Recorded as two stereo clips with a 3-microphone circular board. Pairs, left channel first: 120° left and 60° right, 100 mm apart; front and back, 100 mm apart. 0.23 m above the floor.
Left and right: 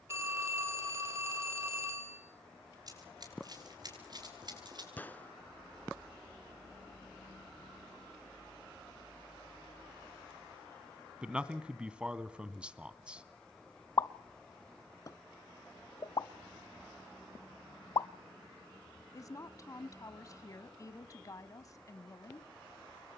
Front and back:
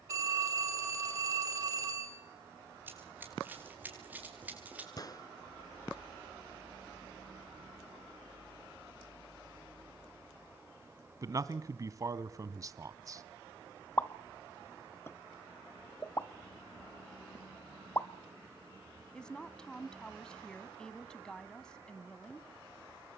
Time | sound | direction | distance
0.1 | a phone ringing | 120° right | 5 m
2.9 | running footsteps | 110° right | 6.5 m
5.0 | a gunshot | 50° left | 0.9 m
11.2 | a man speaking | 135° right | 1.4 m
14.0 | a pop | 65° left | 0.5 m
19.1 | a woman speaking | 80° left | 1.6 m